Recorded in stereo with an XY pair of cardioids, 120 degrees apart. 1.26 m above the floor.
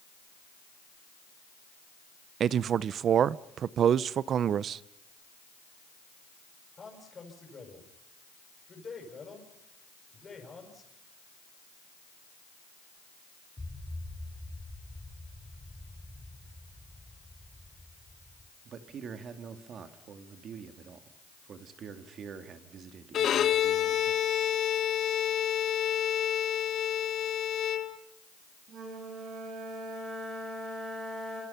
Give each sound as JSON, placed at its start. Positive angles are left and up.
{"t": 2.4, "sound": "a man speaking", "azimuth_deg": -50, "distance_m": 0.6}
{"t": 6.8, "sound": "a man speaking", "azimuth_deg": 25, "distance_m": 6.5}
{"t": 13.6, "sound": "an explosion", "azimuth_deg": 10, "distance_m": 1.9}
{"t": 18.6, "sound": "a man speaking", "azimuth_deg": -50, "distance_m": 2.5}
{"t": 23.1, "sound": "a violin", "azimuth_deg": 55, "distance_m": 1.9}
{"t": 28.7, "sound": "a flute", "azimuth_deg": -55, "distance_m": 10.0}